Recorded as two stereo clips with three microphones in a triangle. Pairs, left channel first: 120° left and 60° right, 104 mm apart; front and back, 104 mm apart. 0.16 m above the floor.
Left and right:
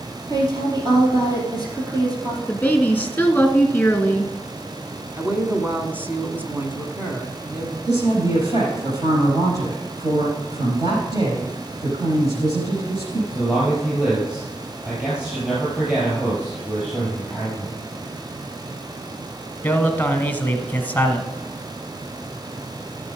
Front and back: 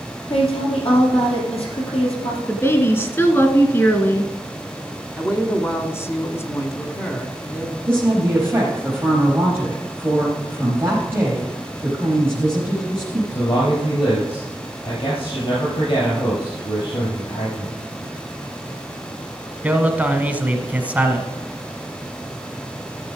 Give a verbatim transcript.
Will you tell me all about it as quickly as possible? The babies still love you dearly. I waited a while to see what was going to occur. This had the effect the farmer wanted, for from that day, the cranes visited his coop. So long as he lives, a guest should never forget a host who has shown him kindness. Joe looked on uneasily but kept silent.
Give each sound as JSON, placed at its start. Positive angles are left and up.
{"t": 0.3, "sound": "a woman speaking", "azimuth_deg": -10, "distance_m": 4.0}
{"t": 2.5, "sound": "a woman speaking", "azimuth_deg": 50, "distance_m": 1.8}
{"t": 5.2, "sound": "a woman speaking", "azimuth_deg": -15, "distance_m": 1.4}
{"t": 7.9, "sound": "a woman speaking", "azimuth_deg": -105, "distance_m": 5.0}
{"t": 13.3, "sound": "a man speaking", "azimuth_deg": 20, "distance_m": 4.0}
{"t": 19.6, "sound": "a man speaking", "azimuth_deg": 140, "distance_m": 1.2}